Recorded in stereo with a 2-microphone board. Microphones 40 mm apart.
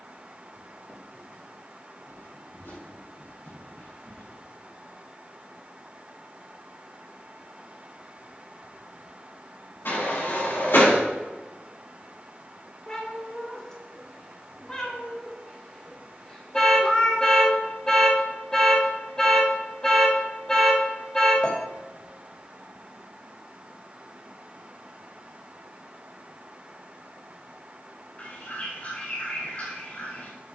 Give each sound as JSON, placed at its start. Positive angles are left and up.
{"t": 0.6, "sound": "footsteps", "side_deg": 45, "distance_m": 1.7}
{"t": 9.8, "sound": "a sliding door", "side_deg": 75, "distance_m": 3.0}
{"t": 12.9, "sound": "a cat meowing", "side_deg": 20, "distance_m": 1.3}
{"t": 16.5, "sound": "an alarm", "side_deg": 15, "distance_m": 1.9}
{"t": 21.4, "sound": "a clink", "side_deg": 25, "distance_m": 1.8}
{"t": 28.2, "sound": "a bird", "side_deg": 40, "distance_m": 2.0}